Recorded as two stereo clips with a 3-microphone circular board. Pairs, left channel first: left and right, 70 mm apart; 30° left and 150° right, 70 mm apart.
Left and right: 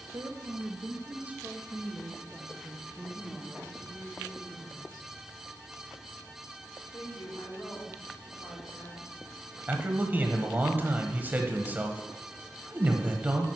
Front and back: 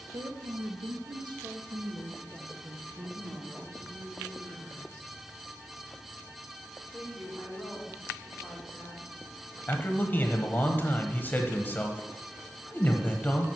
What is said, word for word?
Pero com vinte e quatro milhões quatrocentos e trinta e nove. After looking at him a long time, he said to himself, "I know that dog.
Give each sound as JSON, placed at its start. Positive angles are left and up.
{"t": 0.1, "sound": "a woman speaking", "azimuth_deg": -140, "distance_m": 1.2}
{"t": 6.9, "sound": "a woman speaking", "azimuth_deg": 110, "distance_m": 4.5}
{"t": 9.7, "sound": "a man speaking", "azimuth_deg": -30, "distance_m": 1.1}